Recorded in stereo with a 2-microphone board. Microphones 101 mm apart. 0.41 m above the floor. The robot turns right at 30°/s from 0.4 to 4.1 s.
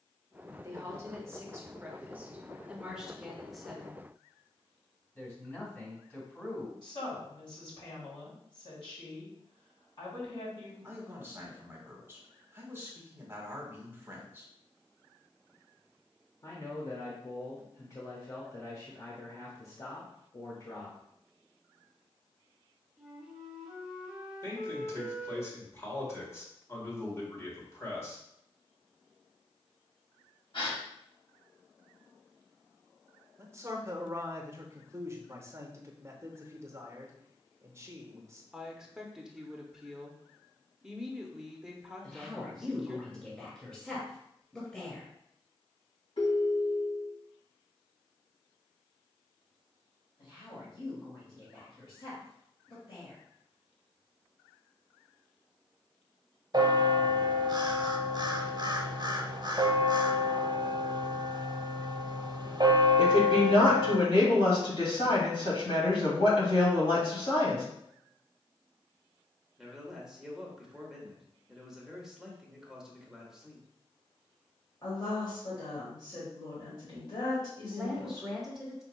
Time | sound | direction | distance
0.6 | a woman speaking | 30° right (ahead or behind) | 1.0 m
5.2 | a man speaking | 25° left (ahead or behind) | 2.5 m
6.8 | a woman speaking | 55° left (ahead or behind) | 2.5 m
10.8 | a man speaking | 25° right (ahead or behind) | 1.2 m
16.4 | a man speaking | 35° left (ahead or behind) | 1.0 m
23.0 | a flute | 10° right (ahead or behind) | 1.1 m
24.4 | a man speaking | 30° left (ahead or behind) | 1.6 m
30.5 | a gasp | 60° left (ahead or behind) | 1.9 m
33.4 | a man speaking | 25° right (ahead or behind) | 0.8 m
38.5 | a woman speaking | 5° right (ahead or behind) | 0.7 m
42.0 | a woman speaking | 10° left (ahead or behind) | 1.9 m
46.2 | a ringtone | 65° left (ahead or behind) | 2 m
50.2 | a woman speaking | 55° left (ahead or behind) | 2 m
56.5 | a bell | 45° right (ahead or behind) | 0.5 m
63.0 | a woman speaking | 65° left (ahead or behind) | 2 m
69.6 | a man speaking | 5° right (ahead or behind) | 1.1 m
74.8 | a woman speaking | 45° left (ahead or behind) | 1.9 m
77.7 | a woman speaking | 5° right (ahead or behind) | 1.5 m